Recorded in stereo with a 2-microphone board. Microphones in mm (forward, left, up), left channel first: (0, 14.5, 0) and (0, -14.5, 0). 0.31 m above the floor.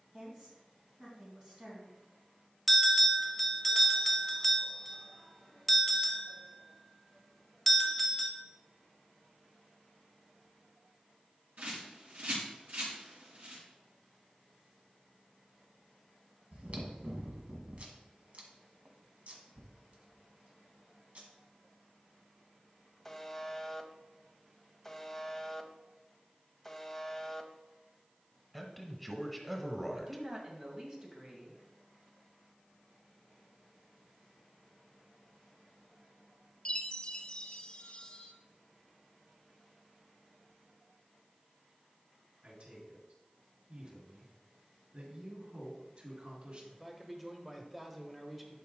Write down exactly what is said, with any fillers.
Hence, nothing was stirred. Captain George Everard. I do not in the least agree. I take it, evenly, that you hope to accomplish. If I can be joined by Thazzo in our reaching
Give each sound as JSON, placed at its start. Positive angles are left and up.
{"t": 0.1, "sound": "a woman speaking", "side_deg": -20, "distance_m": 3.0}
{"t": 2.7, "sound": "a bell", "side_deg": 5, "distance_m": 1.2}
{"t": 11.6, "sound": "a bird", "side_deg": -75, "distance_m": 4.0}
{"t": 16.5, "sound": "chewing", "side_deg": -45, "distance_m": 1.5}
{"t": 23.1, "sound": "a buzzer", "side_deg": 15, "distance_m": 0.6}
{"t": 28.5, "sound": "a man speaking", "side_deg": 0, "distance_m": 1.1}
{"t": 29.9, "sound": "a man speaking", "side_deg": -25, "distance_m": 1.6}
{"t": 36.6, "sound": "a chime", "side_deg": 40, "distance_m": 0.5}
{"t": 42.4, "sound": "a man speaking", "side_deg": -55, "distance_m": 3.5}
{"t": 46.7, "sound": "a man speaking", "side_deg": -5, "distance_m": 1.0}